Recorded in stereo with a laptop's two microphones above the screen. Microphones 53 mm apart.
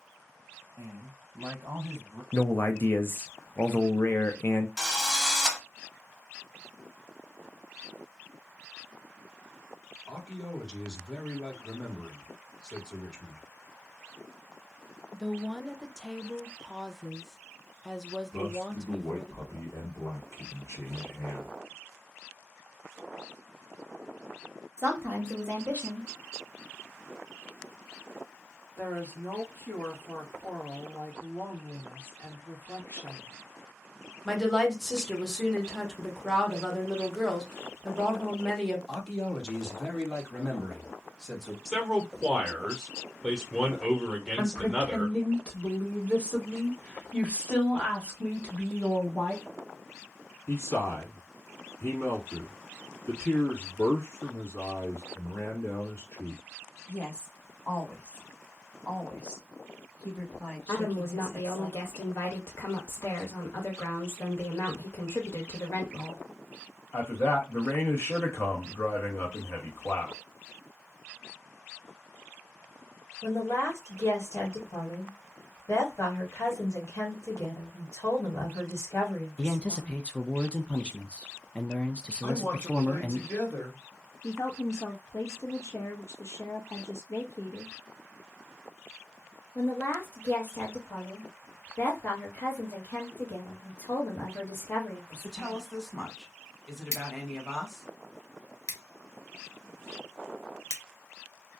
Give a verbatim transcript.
And like all his novel ideas, although rare and archaeology is very like remembering, said Sir Richmond. The one at the table pauses, as was the Thus wont before the white puppy and black kitten changed hands. Sometimes it was ambition. There is no cure for a quarrel like loneliness and reflection. My delighted sister was soon in touch with a crowd of other little girls and brought home many of... Archaeology is very like remembering, said Sir... Several choirs, placed one over against and another... pretending to believe this of me, you still ask me to be your wife? He sighed. He melted. The tears burst from his eyes and ran down his cheeks. Yes, always. Always, he replied. Adam was not the only guest invited to come upstairs on other grounds than the amount he contributed to the rent roll. After that, the rain is sure to come, driving up in heavy clouds. When the last guest had departed, Beth got her cousins and Kenneth together and told them of her discovery. He anticipates rewards and punishments, and learns to solicit the former and... together. He felt himself placed in the chair which the sheriff had just vacated. When the last guest had departed, Beth got her cousins and Kenneth together and told them of her discovery. So tell us this much. Is it about any of us?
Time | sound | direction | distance
0.8 | a man speaking | 45° right (ahead or behind) | 0.7 m
2.3 | a man speaking | 45° left (ahead or behind) | 0.5 m
4.8 | a drill | 10° right (ahead or behind) | 1.2 m
10.1 | a man speaking | 15° left (ahead or behind) | 1.2 m
15.1 | a woman speaking | 5° right (ahead or behind) | 0.6 m
18.3 | a man speaking | 65° left (ahead or behind) | 1.3 m
24.8 | a woman speaking | 30° right (ahead or behind) | 0.9 m
28.8 | a woman speaking | 40° left (ahead or behind) | 1.1 m
34.2 | a woman speaking | 5° left (ahead or behind) | 0.8 m
38.9 | a man speaking | 5° left (ahead or behind) | 1.4 m
41.6 | a man speaking | 5° right (ahead or behind) | 0.6 m
44.4 | a woman speaking | 25° left (ahead or behind) | 0.9 m
50.5 | a man speaking | 45° left (ahead or behind) | 1.4 m
56.9 | a woman speaking | 25° left (ahead or behind) | 1.1 m
60.7 | a woman speaking | 50° left (ahead or behind) | 1.2 m
66.9 | a man speaking | 45° left (ahead or behind) | 1.3 m
73.2 | a woman speaking | 65° left (ahead or behind) | 1.2 m
79.4 | a man speaking | 20° left (ahead or behind) | 0.5 m
82.2 | a man speaking | 30° left (ahead or behind) | 1.5 m
84.2 | a woman speaking | 55° left (ahead or behind) | 0.6 m
89.5 | a woman speaking | 40° left (ahead or behind) | 1.3 m
95.2 | a woman speaking | centre (ahead or behind) | 1.3 m
96.9 | scissors | 75° left (ahead or behind) | 0.7 m